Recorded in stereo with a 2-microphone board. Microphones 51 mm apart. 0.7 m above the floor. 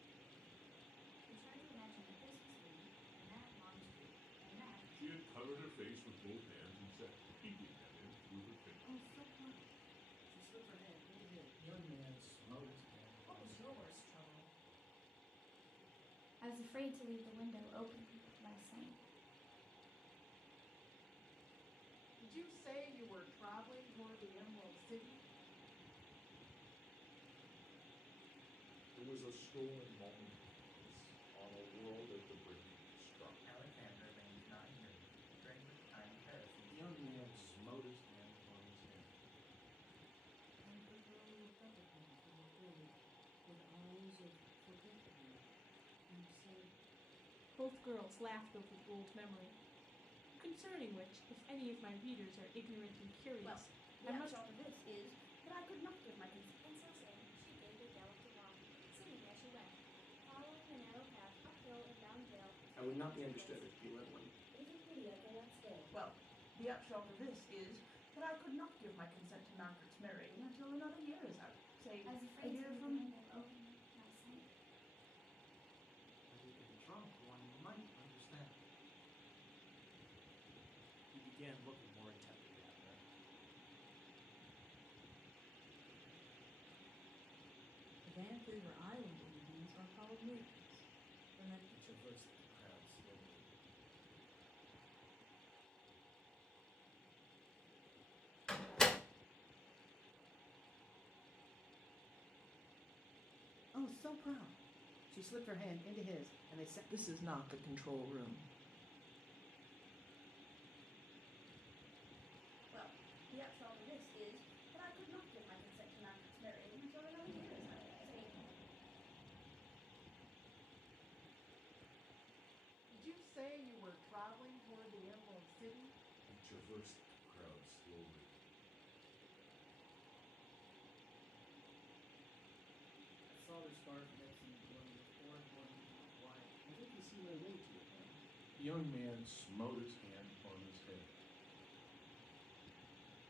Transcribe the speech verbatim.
She had covered her face with both hands and sat peeping at him through her fingers. Oh, so funny. She slipped her head into the young man smoked. What was your worst trouble? I was afraid to leave the window open last night. Did you say you were traveling toward the Emerald City? It was a stolen moment on a world at the brink of destruction. Alexander remained not here. During this time, Paris. The young man smote his hand upon his head. And the girl looked up at him from the grave with eyes of forgetfulness and said, Both girls laughed over the old memory, concerning which, if any of my readers are ignorant and curious, well, the I must... upshot of this is that I could not give my consent. And so saying, she gave a gallop along, singing as she went, following the narrow path uphill and downhill. I would not be understood if you let one. Well, the upshot of this is that I could not give my consent to Margaret's marrying until another year is out. Say, a year from... Oh, last night. As you could be drunk, one might understand. He began looking more intently at her. The Vancouver Island Indians are called Mootons, and that he traversed the crowd slowly. Oh, so proud. She slipped her hand into his, and they said, This is not the control room. Well, the upshot of this is that I could not give my consent to Margaret's marrying until another year is out. Did you say you were traveling toward the Emerald City? He traversed the crowd slowly. I saw the scarf next to the one with four and one wide. I think you see my way to it now. The young man smote his hand upon his head.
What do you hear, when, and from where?
1.3 s a woman speaking: 45° right (ahead or behind), 2 m
5.0 s a man speaking: 35° right (ahead or behind), 1.1 m
8.8 s a man speaking: 60° left (ahead or behind), 3 m
11.6 s a man speaking: 55° right (ahead or behind), 2 m
13.3 s a woman speaking: 80° left, 2.5 m
16.4 s a woman speaking: 20° right (ahead or behind), 1.2 m
22.2 s a woman speaking: 15° left (ahead or behind), 1.1 m
28.9 s a man speaking: 65° left (ahead or behind), 2 m
33.5 s a man speaking: 80° left, 2.5 m
36.7 s a man speaking: 35° left (ahead or behind), 0.7 m
40.6 s a woman speaking: 25° right (ahead or behind), 0.8 m
47.6 s a woman speaking: 10° right (ahead or behind), 0.8 m
53.4 s a woman speaking: 30° left (ahead or behind), 0.8 m
56.6 s a woman speaking: 45° right (ahead or behind), 1.4 m
62.8 s a man speaking: 45° left (ahead or behind), 1.1 m
64.5 s a woman speaking: 50° right (ahead or behind), 1.8 m
65.9 s a woman speaking: 15° left (ahead or behind), 1.2 m
72.0 s a woman speaking: 65° right (ahead or behind), 2 m
76.3 s a man speaking: 35° left (ahead or behind), 1.3 m
81.1 s a man speaking: 5° right (ahead or behind), 0.5 m
88.0 s a woman speaking: 55° right (ahead or behind), 2 m
91.7 s a man speaking: 35° left (ahead or behind), 1.1 m
98.5 s a door slam: 15° left (ahead or behind), 0.8 m
103.7 s a man speaking: 15° left (ahead or behind), 0.5 m
106.9 s a woman speaking: 25° right (ahead or behind), 0.6 m
112.7 s a woman speaking: 55° right (ahead or behind), 1.5 m
117.2 s an explosion: 55° left (ahead or behind), 2.5 m
122.9 s a woman speaking: 20° right (ahead or behind), 0.7 m
126.3 s a man speaking: 50° left (ahead or behind), 1.4 m
133.3 s a man speaking: 30° left (ahead or behind), 1.0 m
136.7 s a man speaking: 65° left (ahead or behind), 2.5 m
138.6 s a man speaking: 30° left (ahead or behind), 1.0 m